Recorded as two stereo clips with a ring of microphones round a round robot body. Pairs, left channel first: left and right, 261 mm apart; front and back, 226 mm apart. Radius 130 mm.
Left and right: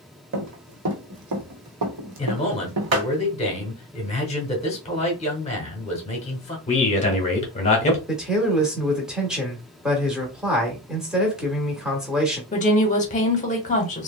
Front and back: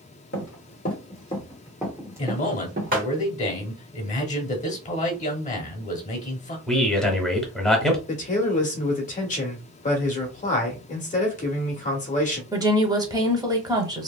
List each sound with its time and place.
0.3 s running footsteps: 45° right, 1.2 m; by 3.1 s 125° right, 1.2 m
2.2 s a man speaking: 40° left, 1.0 m
6.7 s a man speaking: 85° left, 0.9 m
8.1 s a man speaking: 5° right, 0.9 m
12.5 s a woman speaking: 125° left, 0.9 m